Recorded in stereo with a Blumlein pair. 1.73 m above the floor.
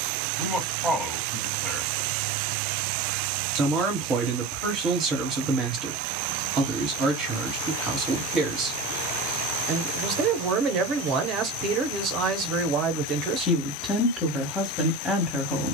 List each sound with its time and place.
0.4 s a man speaking: 5° left, 1.6 m
3.5 s a man speaking: 30° right, 1.3 m
9.7 s a man speaking: 35° right, 0.7 m
13.4 s a woman speaking: 5° right, 1.1 m